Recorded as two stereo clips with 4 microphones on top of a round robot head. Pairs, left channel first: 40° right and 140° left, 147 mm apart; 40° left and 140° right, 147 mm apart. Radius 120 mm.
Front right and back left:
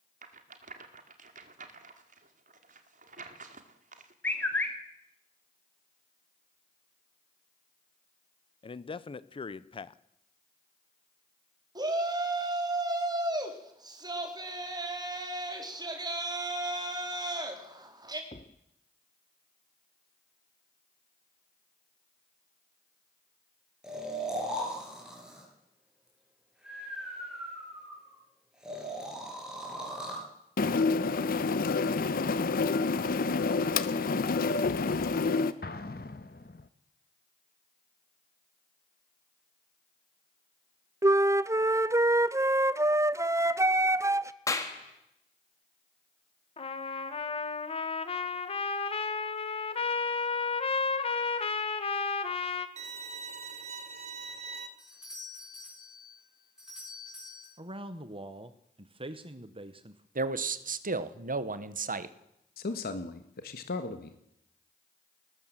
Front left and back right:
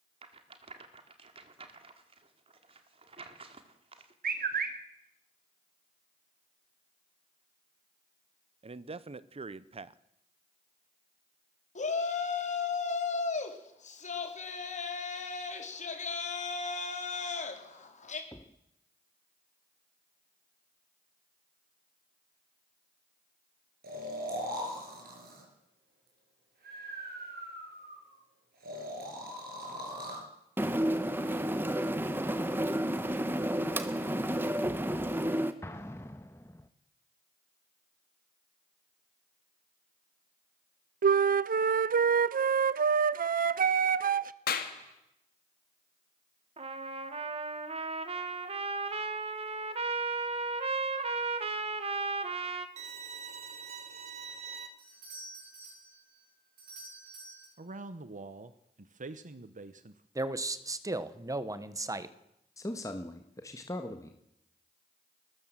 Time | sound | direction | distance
0.2 | a rattle | 170° left | 1.6 m
4.2 | a bird | 120° right | 1.9 m
8.6 | a man speaking | 95° right | 0.8 m
11.8 | a shout | 75° left | 4 m
18.3 | a thud | 30° right | 0.9 m
23.8 | snoring | 135° right | 6.5 m
30.6 | dishes clattering | 60° right | 0.8 m
35.6 | an explosion | 30° right | 0.7 m
41.0 | a flute | 150° right | 0.6 m
44.5 | a clap | 30° left | 1.5 m
46.6 | a trumpet | 90° right | 1.5 m
52.8 | a violin | straight behind | 1.9 m
54.8 | a doorbell | 135° right | 10 m
57.6 | a man speaking | 170° right | 1.1 m
60.1 | a man speaking | 155° left | 1.3 m
62.6 | a man speaking | 30° right | 1.4 m